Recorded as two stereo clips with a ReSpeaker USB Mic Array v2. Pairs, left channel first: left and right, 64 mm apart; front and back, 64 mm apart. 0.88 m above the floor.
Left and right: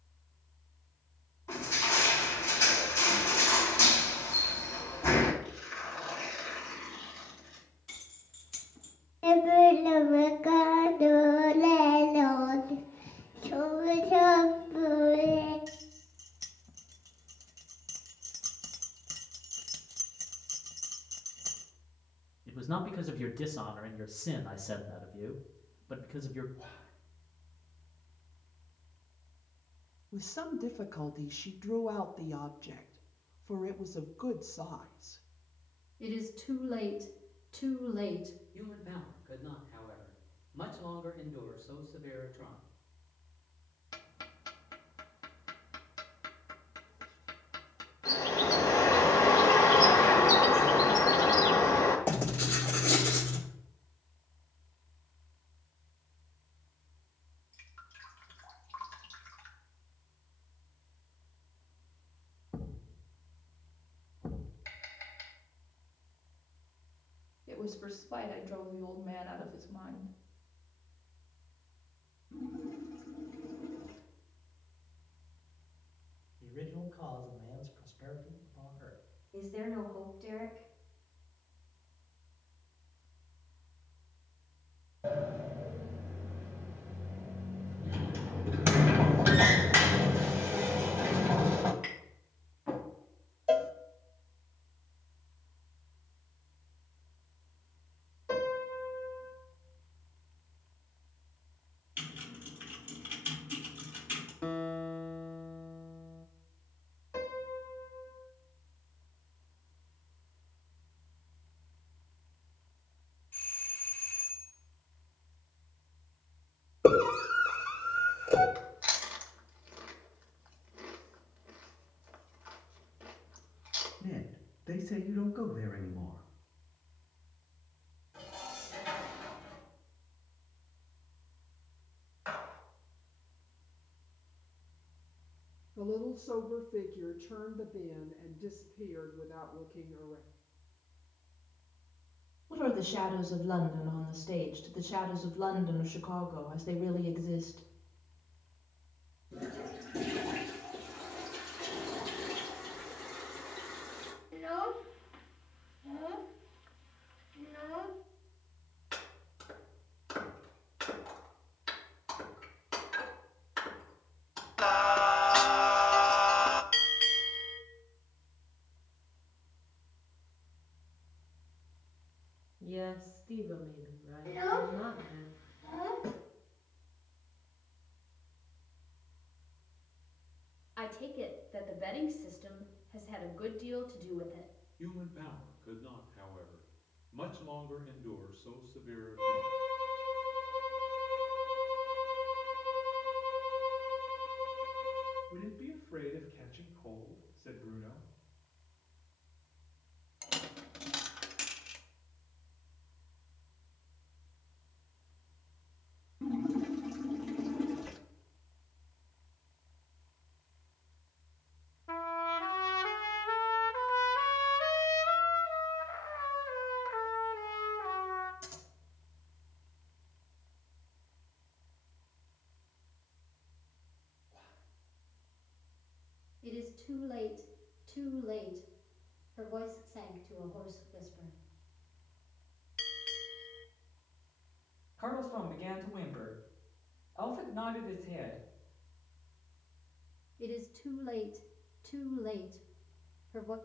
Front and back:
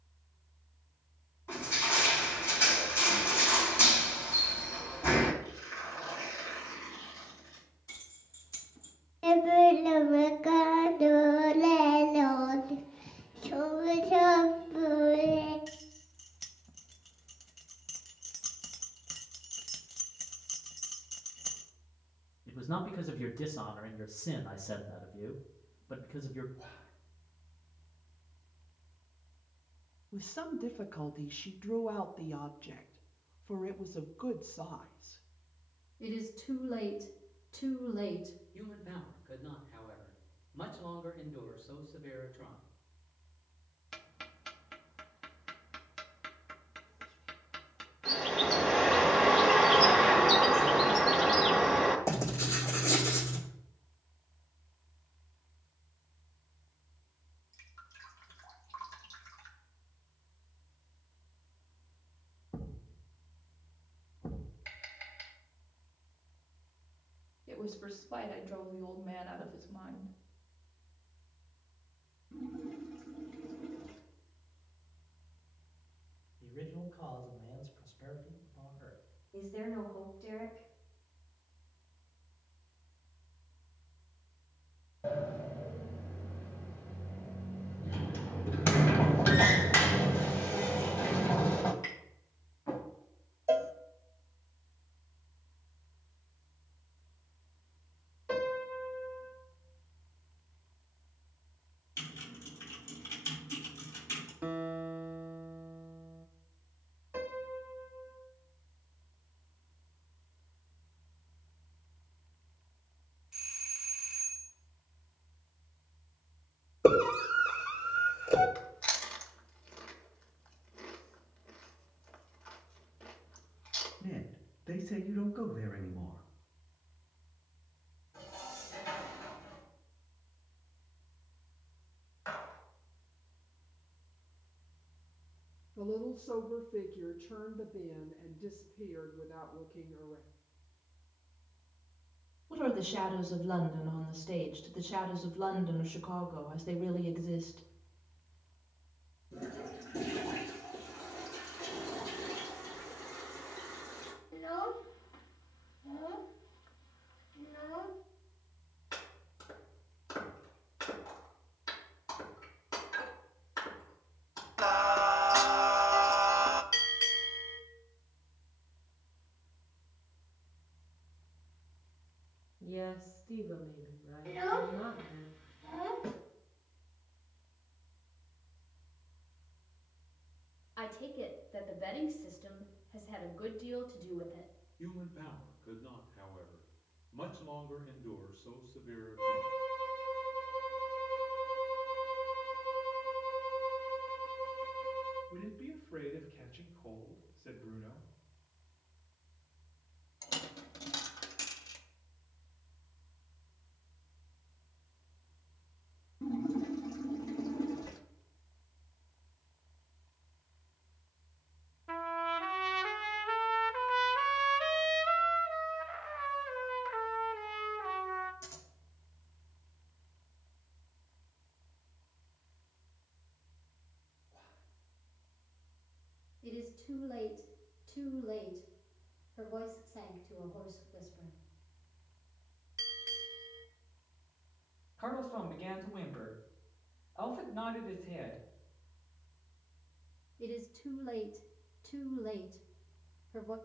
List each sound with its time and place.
1.5 s crushing: 45° left, 3 m
5.4 s tearing paper: 5° left, 3 m
7.9 s keys jangling: 5° left, 3 m
9.2 s singing: 75° left, 0.7 m
15.7 s keys jangling: 85° right, 0.7 m
22.5 s a man speaking: 5° left, 0.9 m
26.6 s whispering: 25° left, 4 m
30.1 s a woman speaking: 60° left, 0.7 m
36.0 s a woman speaking: 10° left, 1.6 m
38.5 s a man speaking: 40° left, 2.5 m
43.9 s ticking: 85° left, 0.6 m
48.0 s a bird: 85° left, 1.7 m
52.1 s writing: 30° left, 2.5 m
57.5 s dripping: 30° left, 1.4 m
62.5 s a thud: 5° left, 0.9 m
64.7 s tapping: 50° left, 3 m
67.5 s a woman speaking: 50° left, 1.9 m
72.3 s a splash: 85° left, 1.8 m
76.4 s a man speaking: 20° left, 3 m
79.3 s a woman speaking: straight ahead, 2 m
85.0 s a sliding door: 45° right, 1.1 m
91.8 s tapping: 15° right, 3.5 m
93.5 s a cowbell: 155° right, 0.8 m
98.3 s a piano: 70° left, 1.9 m
102.0 s typing on a keyboard: 30° right, 2 m
104.4 s a guitar: 140° left, 0.7 m
107.1 s a piano: 125° left, 0.9 m
113.3 s a doorbell: 105° left, 0.9 m
116.8 s a scream: 35° left, 2.5 m
118.5 s chewing: 50° right, 0.9 m
124.0 s a man speaking: 55° left, 1.3 m
128.1 s dishes clattering: 5° right, 3.5 m
132.2 s a gunshot: 35° right, 1.6 m
135.8 s a woman speaking: 50° left, 1.0 m
142.5 s a woman speaking: 85° left, 1.4 m
149.3 s a toilet flushing: 5° right, 3.5 m
154.3 s a child speaking: 5° right, 0.6 m
158.9 s chopping: 5° left, 3.5 m
164.6 s singing: 165° left, 0.6 m
166.7 s a bell: 20° left, 1.8 m
172.6 s a woman speaking: 30° right, 4 m
174.2 s a child speaking: 80° left, 1.5 m
176.0 s a snare drum: 80° left, 2.5 m
180.8 s a woman speaking: 20° left, 3 m
184.8 s a man speaking: 10° left, 1.8 m
189.2 s a violin: 25° right, 2.5 m
195.3 s a man speaking: 45° left, 1.9 m
200.2 s a dropped coin: 10° right, 0.6 m
206.2 s a splash: straight ahead, 0.6 m
211.9 s a trumpet: 95° left, 0.6 m
218.4 s scissors: 40° right, 2.0 m
224.3 s whispering: 10° right, 3.5 m
226.4 s a woman speaking: 10° left, 4 m
232.8 s a bell: 170° left, 0.8 m
235.0 s a man speaking: 55° left, 2 m
240.4 s a woman speaking: 40° left, 1.1 m